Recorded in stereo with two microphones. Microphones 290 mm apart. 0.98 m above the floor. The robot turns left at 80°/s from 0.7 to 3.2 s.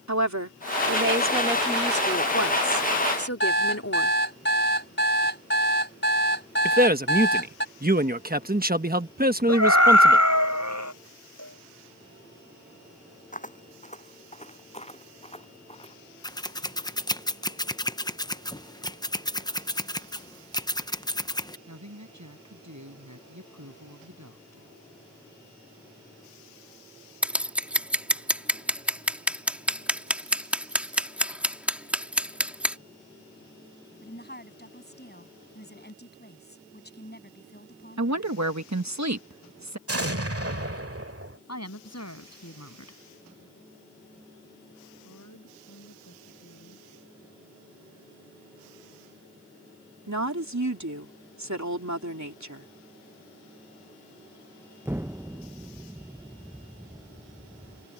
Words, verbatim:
However, Renee's got nothing useful at once, so give him an oar. If there is a mutiny, you and your captain shall be held personally responsible. Nothing that Jack could do had the approval of the doctor. In the heart of double steel, there's an empty place, which can never be filled upon. I wonder where we can sleep. I am observed, he murmured. Not as you do, said Old Mother Nature.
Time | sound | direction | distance
0.1 | a woman speaking | 105° right | ?
3.4 | an alarm clock | 40° left (ahead or behind) | ?
6.7 | a man speaking | 30° right (ahead or behind) | ?
9.5 | a scream | 70° left (ahead or behind) | ?
11.4 | a cowbell | 60° left (ahead or behind) | ?
13.3 | footsteps | 25° left (ahead or behind) | ?
16.2 | scissors | 15° left (ahead or behind) | ?
21.7 | a woman speaking | 75° right (ahead or behind) | ?
27.2 | scissors | 5° right (ahead or behind) | ?
34.0 | a woman speaking | 35° left (ahead or behind) | ?
38.0 | a woman speaking | 70° right (ahead or behind) | ?
39.9 | an explosion | 55° right (ahead or behind) | ?
41.5 | a woman speaking | 60° left (ahead or behind) | ?
45.0 | a woman speaking | 80° left | ?
50.1 | a woman speaking | 70° right (ahead or behind) | ?
54.9 | an explosion | 10° right (ahead or behind) | ?